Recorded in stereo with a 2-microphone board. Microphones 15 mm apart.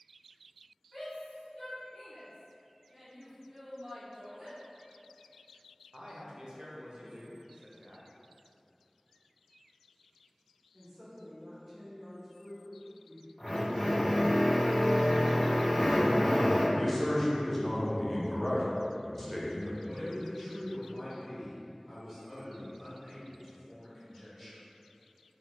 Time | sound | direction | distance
0.9 | a shout | 25° left (ahead or behind) | 1.7 m
5.9 | a man speaking | 55° right (ahead or behind) | 0.5 m
10.7 | a woman speaking | 10° left (ahead or behind) | 0.8 m
13.4 | a drill | 30° left (ahead or behind) | 0.9 m
16.7 | a man speaking | 20° left (ahead or behind) | 0.6 m
19.8 | a man speaking | 20° left (ahead or behind) | 1.7 m